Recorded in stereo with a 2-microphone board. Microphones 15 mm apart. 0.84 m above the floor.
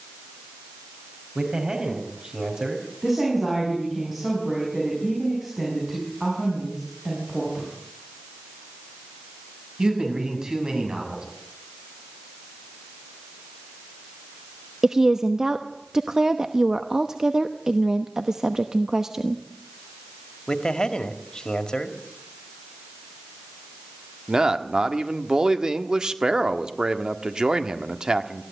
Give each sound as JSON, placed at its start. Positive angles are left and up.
{"t": 1.4, "sound": "a man speaking", "side_deg": -85, "distance_m": 4.0}
{"t": 3.0, "sound": "a woman speaking", "side_deg": -20, "distance_m": 7.0}
{"t": 9.8, "sound": "a man speaking", "side_deg": -65, "distance_m": 7.5}
{"t": 14.8, "sound": "a woman speaking", "side_deg": -40, "distance_m": 1.0}
{"t": 20.5, "sound": "a man speaking", "side_deg": 60, "distance_m": 2.0}
{"t": 24.3, "sound": "a man speaking", "side_deg": -60, "distance_m": 1.5}